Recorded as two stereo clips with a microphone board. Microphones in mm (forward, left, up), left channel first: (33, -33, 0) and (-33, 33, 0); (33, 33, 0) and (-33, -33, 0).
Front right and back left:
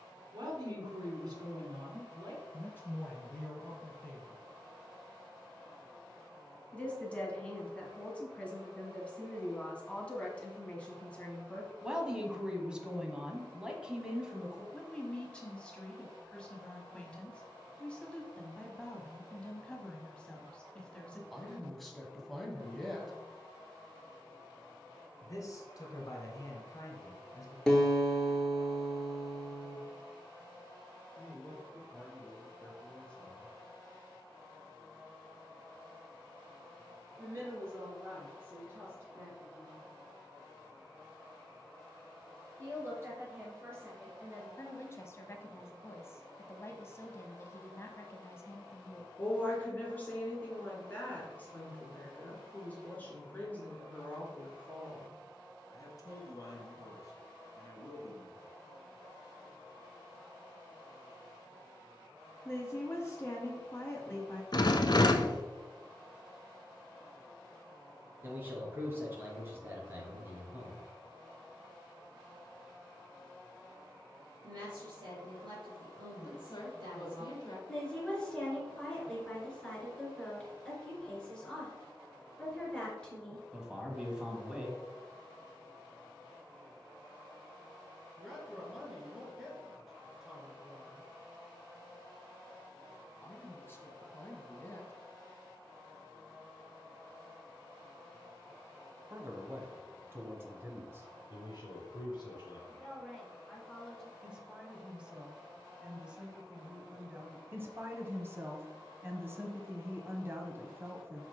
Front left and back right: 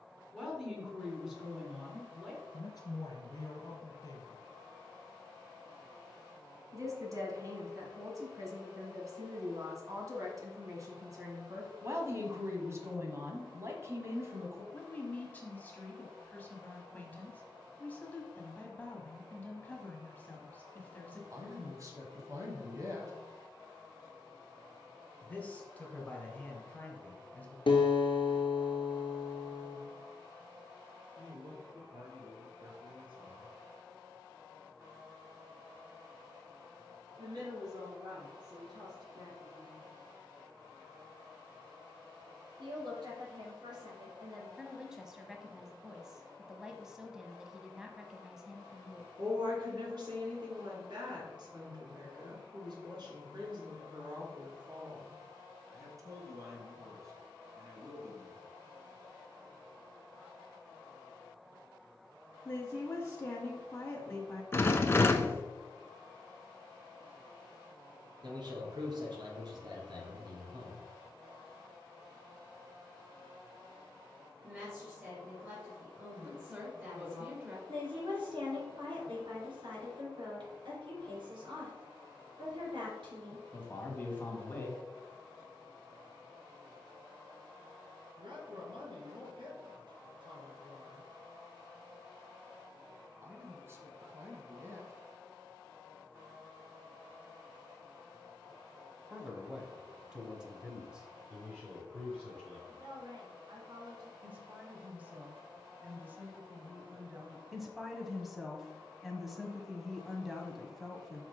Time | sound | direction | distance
0.3 | a woman speaking | 145° left | 2.5 m
2.5 | a man speaking | 20° left | 1.5 m
6.7 | a woman speaking | 115° right | 2.0 m
11.8 | a woman speaking | 150° right | 1.3 m
14.7 | a woman speaking | 10° left | 1.4 m
21.3 | a man speaking | 130° right | 1.9 m
25.2 | a man speaking | 20° right | 1.6 m
27.7 | a guitar | 40° left | 1.2 m
31.2 | a man speaking | 120° right | 2.5 m
37.2 | a woman speaking | 165° right | 3 m
42.6 | a woman speaking | 165° right | 3 m
44.6 | a woman speaking | 60° right | 1.1 m
49.2 | a woman speaking | 115° right | 3 m
55.7 | a man speaking | 90° right | 2 m
62.5 | a woman speaking | 5° right | 1.3 m
64.5 | a rattle | 15° right | 0.6 m
68.2 | a man speaking | 160° right | 2.5 m
74.4 | a woman speaking | 160° left | 3.5 m
76.2 | a woman speaking | 75° right | 3 m
77.7 | a woman speaking | 125° right | 3.5 m
83.5 | a man speaking | 65° left | 1.6 m
88.2 | a man speaking | 140° right | 3 m
93.2 | a man speaking | 95° right | 1.3 m
99.1 | a man speaking | 160° left | 1.2 m
101.3 | a man speaking | 65° right | 2 m
102.7 | a woman speaking | 130° right | 1.9 m
104.2 | a woman speaking | 165° right | 1.1 m
107.5 | a woman speaking | 140° left | 1.1 m